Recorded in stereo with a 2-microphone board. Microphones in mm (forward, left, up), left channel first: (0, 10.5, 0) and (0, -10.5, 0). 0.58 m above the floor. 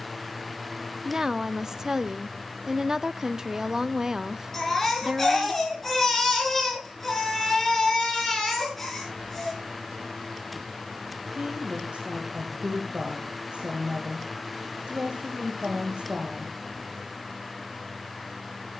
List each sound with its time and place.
1.1 s a woman speaking: 25° right (ahead or behind), 0.6 m
4.5 s a baby crying: 15° left (ahead or behind), 5.5 m
11.3 s a woman speaking: 75° right (ahead or behind), 2 m